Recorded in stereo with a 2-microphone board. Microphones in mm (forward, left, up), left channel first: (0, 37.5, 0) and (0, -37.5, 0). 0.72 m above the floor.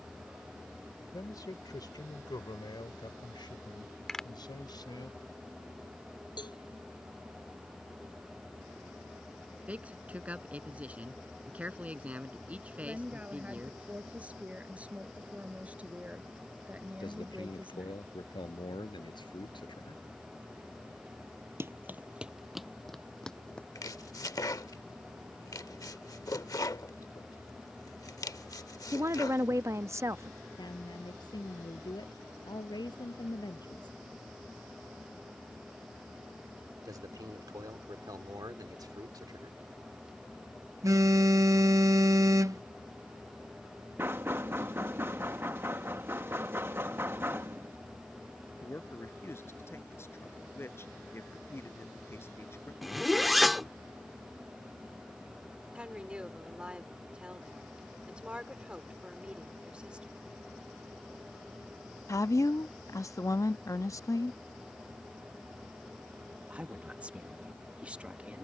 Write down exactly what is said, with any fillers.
Then Sir Tristram and Gouvernail got them shipping, and so sailed Fix took up a position and carefully examined each face then and figure. Then Galahad forked his spear and smote the foremost to the earth, that near Does he break his neck. Does the repel more than its flute attack? He wanted to run away by himself. Dynamic scene will do it. I'll raise him from the benches. Does the pain of toil repel more than its fruits attract? The worker refused to take this trouble, which, if repeated in the case of each criminal. Henry knew of a reliable tell-tale, and Margaret hoped for a meeting with her sister. Have you? Asked the woman earnestly. I would not spare you, he struck in.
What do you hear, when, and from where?
1.1 s a man speaking: 55° left (ahead or behind); by 5.1 s 65° left (ahead or behind)
4.1 s a pop: 5° left (ahead or behind)
6.4 s a cowbell: 80° left
9.7 s a man speaking: 15° right (ahead or behind)
12.8 s a woman speaking: 15° right (ahead or behind)
17.0 s a man speaking: 85° left
21.6 s running footsteps: 35° right (ahead or behind); by 23.6 s 15° left (ahead or behind)
23.8 s chopping: 55° left (ahead or behind)
28.9 s a woman speaking: 40° right (ahead or behind)
30.6 s a woman speaking: 70° left (ahead or behind)
36.9 s a man speaking: 60° right (ahead or behind)
40.8 s a phone buzzing: 45° right (ahead or behind)
44.0 s knocking: 35° right (ahead or behind)
48.6 s a man speaking: 35° left (ahead or behind)
52.8 s a zipper: centre (ahead or behind)
55.8 s a woman speaking: 15° right (ahead or behind)
62.1 s a woman speaking: 45° left (ahead or behind)
66.5 s a woman speaking: 15° right (ahead or behind)